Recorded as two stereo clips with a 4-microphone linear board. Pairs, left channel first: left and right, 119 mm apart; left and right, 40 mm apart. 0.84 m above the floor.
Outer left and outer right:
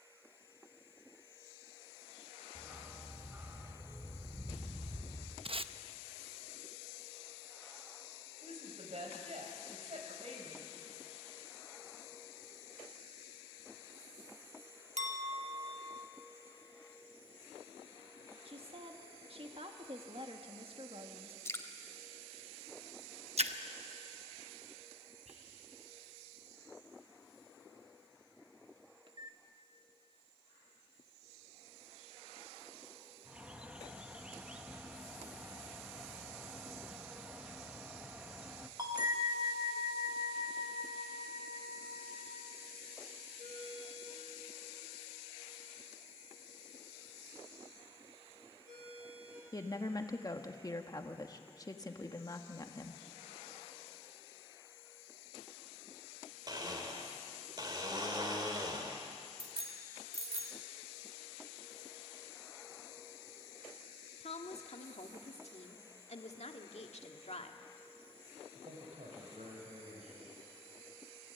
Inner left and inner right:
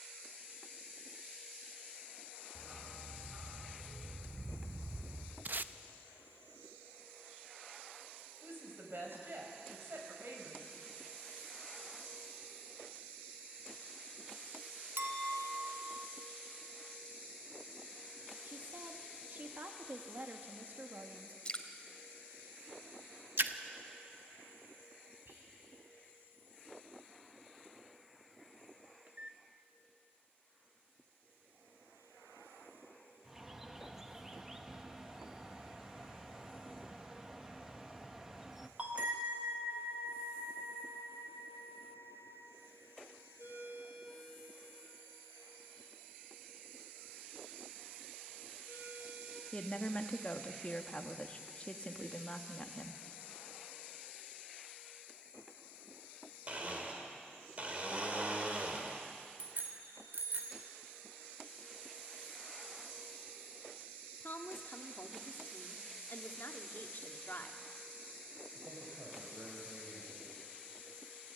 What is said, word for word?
This is the best deck, except for Amy. She said she thought of his letter to Mister Williams. He had never meant to go to Fyodor Pavlovich. She had simply been laughing at him. Tom was coming home with his team and was not engaged in the drive.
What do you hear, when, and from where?
2.5 s a dog barking: centre (ahead or behind), 3 m; by 5.3 s 45° right (ahead or behind), 3 m
5.5 s tape being pulled: 50° right (ahead or behind), 0.5 m
8.4 s a woman speaking: 60° right (ahead or behind), 5 m
15.0 s a clink: 70° right (ahead or behind), 1.3 m
18.4 s a woman speaking: 50° right (ahead or behind), 1.5 m
21.4 s dripping: 25° left (ahead or behind), 1.4 m
23.4 s a splash: 60° right (ahead or behind), 0.9 m
25.2 s whispering: 75° right (ahead or behind), 8 m
29.1 s a microwave: 45° right (ahead or behind), 0.8 m
33.2 s a bird: 10° right (ahead or behind), 1.1 m
38.8 s a bell: 30° right (ahead or behind), 2 m
43.4 s a ringtone: 90° right, 9 m
49.5 s a woman speaking: 30° left (ahead or behind), 1.4 m
56.5 s a blender: 35° right (ahead or behind), 2.5 m
59.4 s a bicycle bell: 50° right (ahead or behind), 2 m
64.2 s a woman speaking: 60° left (ahead or behind), 1.6 m
68.5 s a man speaking: 85° right, 4 m